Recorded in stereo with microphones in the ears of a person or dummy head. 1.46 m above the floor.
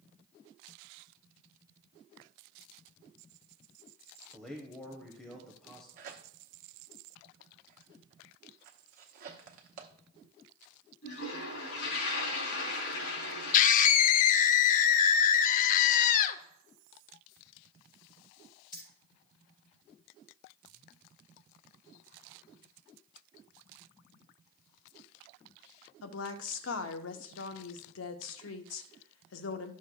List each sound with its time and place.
4.3 s a man speaking: 5° left (ahead or behind), 1.2 m
6.0 s tearing paper: 50° right (ahead or behind), 0.8 m
11.0 s a toilet flushing: 75° left (ahead or behind), 3.5 m
13.5 s a scream: 50° left (ahead or behind), 0.6 m
18.7 s keys jangling: 30° left (ahead or behind), 4 m
26.0 s a woman speaking: 85° left, 0.8 m